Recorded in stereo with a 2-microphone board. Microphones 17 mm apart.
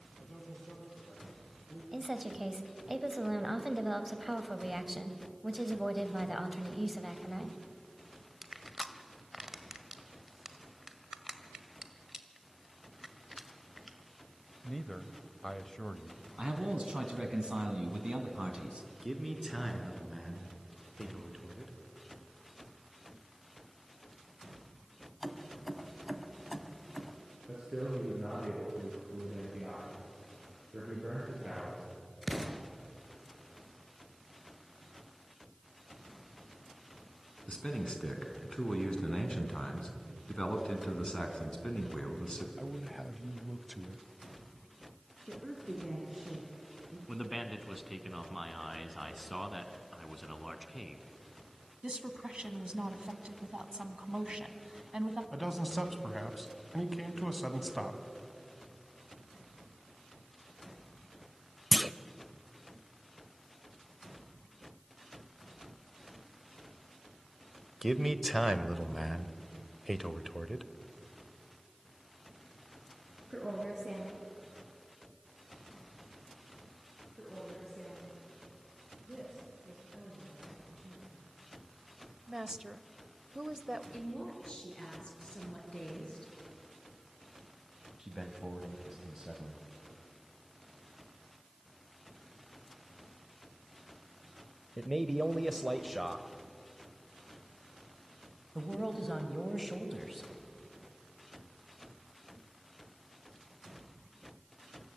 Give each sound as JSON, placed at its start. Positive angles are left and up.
{"t": 0.2, "sound": "a man speaking", "side_deg": 40, "distance_m": 9.0}
{"t": 1.9, "sound": "a woman speaking", "side_deg": -10, "distance_m": 2.0}
{"t": 8.4, "sound": "crushing", "side_deg": -20, "distance_m": 1.9}
{"t": 14.6, "sound": "a man speaking", "side_deg": 40, "distance_m": 1.3}
{"t": 16.4, "sound": "a man speaking", "side_deg": -65, "distance_m": 2.5}
{"t": 19.0, "sound": "a man speaking", "side_deg": -35, "distance_m": 4.5}
{"t": 25.2, "sound": "keys jangling", "side_deg": 5, "distance_m": 1.8}
{"t": 27.5, "sound": "a man speaking", "side_deg": -80, "distance_m": 6.5}
{"t": 32.2, "sound": "an explosion", "side_deg": -5, "distance_m": 2.5}
{"t": 37.5, "sound": "a man speaking", "side_deg": 55, "distance_m": 3.5}
{"t": 42.6, "sound": "a man speaking", "side_deg": 0, "distance_m": 1.6}
{"t": 45.3, "sound": "a woman speaking", "side_deg": -35, "distance_m": 5.0}
{"t": 47.1, "sound": "a man speaking", "side_deg": -5, "distance_m": 2.5}
{"t": 51.8, "sound": "a woman speaking", "side_deg": -60, "distance_m": 2.5}
{"t": 55.3, "sound": "a man speaking", "side_deg": -15, "distance_m": 2.5}
{"t": 61.7, "sound": "a clunk", "side_deg": 0, "distance_m": 0.8}
{"t": 67.8, "sound": "a man speaking", "side_deg": -15, "distance_m": 1.2}
{"t": 73.3, "sound": "a woman speaking", "side_deg": -35, "distance_m": 5.0}
{"t": 77.2, "sound": "a woman speaking", "side_deg": 10, "distance_m": 8.5}
{"t": 79.1, "sound": "a woman speaking", "side_deg": -20, "distance_m": 7.5}
{"t": 82.3, "sound": "a woman speaking", "side_deg": -35, "distance_m": 1.0}
{"t": 83.9, "sound": "a woman speaking", "side_deg": 60, "distance_m": 5.5}
{"t": 88.0, "sound": "a man speaking", "side_deg": -40, "distance_m": 2.0}
{"t": 94.8, "sound": "a man speaking", "side_deg": -20, "distance_m": 1.0}
{"t": 98.5, "sound": "a man speaking", "side_deg": 15, "distance_m": 2.0}